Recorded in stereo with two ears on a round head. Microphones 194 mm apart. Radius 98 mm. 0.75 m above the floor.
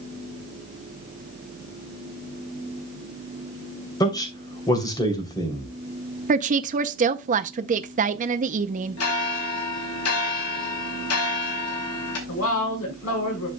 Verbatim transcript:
Such was the state of things. Her cheeks were still flushed with the excitement of the evening. The walls and floors were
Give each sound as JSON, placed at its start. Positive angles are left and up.
{"t": 4.0, "sound": "a man speaking", "side_deg": 20, "distance_m": 3.0}
{"t": 6.3, "sound": "a woman speaking", "side_deg": -35, "distance_m": 0.5}
{"t": 9.0, "sound": "a bell", "side_deg": 80, "distance_m": 2.5}
{"t": 12.3, "sound": "a woman speaking", "side_deg": 75, "distance_m": 7.0}